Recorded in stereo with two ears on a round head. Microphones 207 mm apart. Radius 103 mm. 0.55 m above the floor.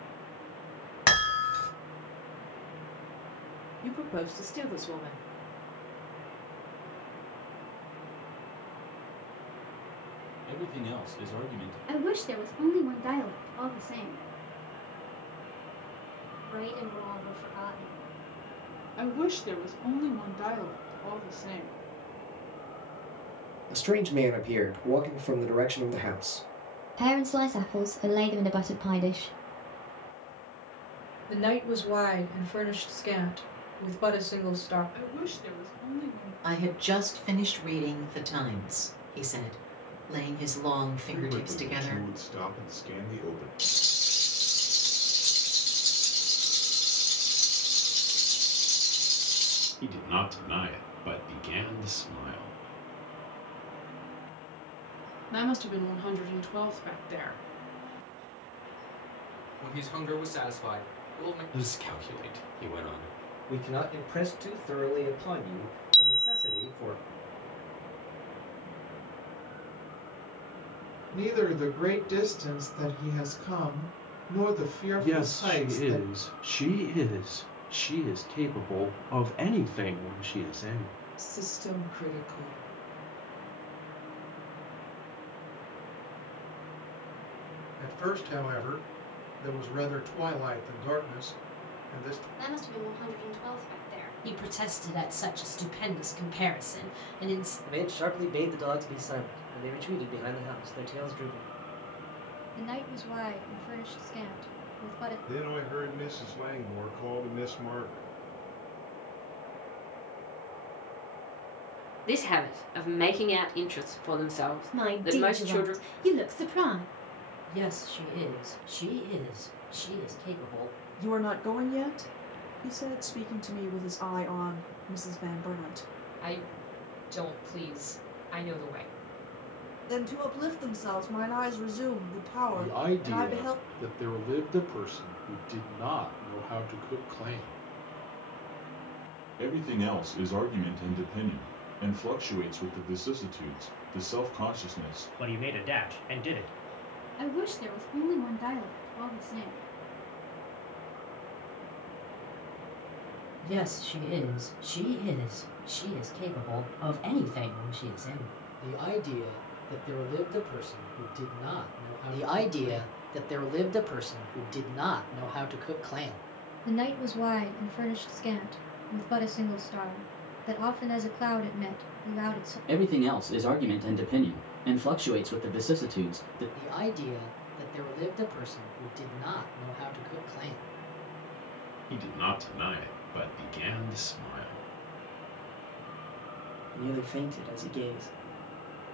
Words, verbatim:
You propose to steal this woman. Everything else is argument. I wish there was only one dialect, all the same. Right and wrong were forgotten. I wish there was only one dialect, all the same. A strange man appeared, walking from the direction of the house. Pare and slice apples and lay them in a buttered pie dish. The night was wide and furnished scant, with but a single star. I wish there was only one. I had just finished reading The Times, he said, laying his long fingertips together. The two would stop and scan the open. He did not deny it, but began to smile. That must have been one hundred twelfth back there. When his hunger was satisfied, Old Mac... Let us calculate, he went on. We cannot impress too thoroughly upon you the necessity for... Neither the great distance that he has come, nor the fearful yes, heights she that... is. She is. She is capable of anything when she is in. System critical. At first, however, there was rather twilight than darkness, and this... That must have been one hundred twelfth back there. He protested at such a stupendous comparison, and in... The maid sharply bade the dogs be silent, and they retreated behind the house, their tails drooping. The night was wide and furnished scant, with but a... Then I heard Missus Langmore call to Miss Margaret. This habit of making out interests for themselves... My that dear most children... You look surprised. Yes, she is. She is. She is capable. You are not going yet? He said, speaking to me with his eye on Missus Van Burnant. I don't, please. I know the way. Then to uplift themselves, mine eyes resumed the power. The idea and I beheld... that there lived a person who did not know how to cook clam. Everything else is argument and opinion, and fluctuates with the vicissitudes, the self-consciousness. When he made a dash, and did it. I wish there was only one dialect, all the same. Yes, she is. She is. She is capable of anything when she is in. The idea that there lived a person who did not know how the to idea cook that there lived a person who did not know how to cook clam. The night was wide and furnished scant, with but a single star, that often as a cloud it met, blew out its... Everything else is argument and opinion, and fluctuates with the vicissitudes. The, the idea that there lived a person who did not know how to cook clam. He did not deny it, but began to smile. He nearly fainted as he gazed.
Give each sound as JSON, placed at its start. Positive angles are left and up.
{"t": 1.1, "sound": "a chime", "side_deg": 60, "distance_m": 1.7}
{"t": 3.8, "sound": "a woman speaking", "side_deg": 10, "distance_m": 0.7}
{"t": 10.5, "sound": "a man speaking", "side_deg": 55, "distance_m": 1.8}
{"t": 11.9, "sound": "a woman speaking", "side_deg": -5, "distance_m": 1.0}
{"t": 16.4, "sound": "a woman speaking", "side_deg": 60, "distance_m": 1.6}
{"t": 19.0, "sound": "a woman speaking", "side_deg": 15, "distance_m": 0.8}
{"t": 23.7, "sound": "a man speaking", "side_deg": -25, "distance_m": 0.6}
{"t": 27.0, "sound": "a woman speaking", "side_deg": -15, "distance_m": 0.6}
{"t": 31.3, "sound": "a woman speaking", "side_deg": 55, "distance_m": 1.2}
{"t": 34.9, "sound": "a woman speaking", "side_deg": 55, "distance_m": 1.4}
{"t": 36.4, "sound": "a woman speaking", "side_deg": -30, "distance_m": 1.0}
{"t": 41.1, "sound": "a man speaking", "side_deg": 25, "distance_m": 1.0}
{"t": 43.6, "sound": "a rattle", "side_deg": 50, "distance_m": 1.4}
{"t": 49.8, "sound": "a man speaking", "side_deg": -30, "distance_m": 1.0}
{"t": 55.3, "sound": "a woman speaking", "side_deg": 60, "distance_m": 1.1}
{"t": 59.6, "sound": "a man speaking", "side_deg": 50, "distance_m": 1.6}
{"t": 61.5, "sound": "a man speaking", "side_deg": 25, "distance_m": 0.8}
{"t": 63.5, "sound": "a man speaking", "side_deg": 35, "distance_m": 1.7}
{"t": 65.9, "sound": "a chime", "side_deg": 35, "distance_m": 0.6}
{"t": 71.1, "sound": "a woman speaking", "side_deg": 45, "distance_m": 2.0}
{"t": 75.0, "sound": "a woman speaking", "side_deg": 5, "distance_m": 0.6}
{"t": 81.2, "sound": "a woman speaking", "side_deg": 50, "distance_m": 1.1}
{"t": 87.8, "sound": "a man speaking", "side_deg": 50, "distance_m": 2.0}
{"t": 92.4, "sound": "a woman speaking", "side_deg": 50, "distance_m": 1.8}
{"t": 94.2, "sound": "a woman speaking", "side_deg": 35, "distance_m": 1.2}
{"t": 97.7, "sound": "a man speaking", "side_deg": -20, "distance_m": 0.8}
{"t": 102.5, "sound": "a woman speaking", "side_deg": 0, "distance_m": 0.6}
{"t": 105.3, "sound": "a man speaking", "side_deg": 55, "distance_m": 1.8}
{"t": 112.1, "sound": "a woman speaking", "side_deg": 30, "distance_m": 0.8}
{"t": 114.7, "sound": "a woman speaking", "side_deg": -30, "distance_m": 0.7}
{"t": 117.5, "sound": "a woman speaking", "side_deg": 35, "distance_m": 1.4}
{"t": 121.0, "sound": "a woman speaking", "side_deg": 15, "distance_m": 0.6}
{"t": 126.2, "sound": "a woman speaking", "side_deg": 25, "distance_m": 1.5}
{"t": 129.9, "sound": "a woman speaking", "side_deg": 20, "distance_m": 0.7}
{"t": 132.5, "sound": "a man speaking", "side_deg": -10, "distance_m": 0.7}
{"t": 139.4, "sound": "a man speaking", "side_deg": -15, "distance_m": 1.1}
{"t": 145.2, "sound": "a man speaking", "side_deg": 30, "distance_m": 0.7}
{"t": 147.2, "sound": "a woman speaking", "side_deg": 20, "distance_m": 0.9}
{"t": 153.4, "sound": "a woman speaking", "side_deg": 5, "distance_m": 1.0}
{"t": 158.6, "sound": "a man speaking", "side_deg": 60, "distance_m": 1.8}
{"t": 162.1, "sound": "a man speaking", "side_deg": 0, "distance_m": 0.7}
{"t": 166.7, "sound": "a woman speaking", "side_deg": 35, "distance_m": 0.7}
{"t": 172.7, "sound": "a man speaking", "side_deg": -25, "distance_m": 0.8}
{"t": 176.6, "sound": "a man speaking", "side_deg": 45, "distance_m": 0.8}
{"t": 181.9, "sound": "a man speaking", "side_deg": 55, "distance_m": 1.8}
{"t": 186.7, "sound": "a man speaking", "side_deg": -25, "distance_m": 0.8}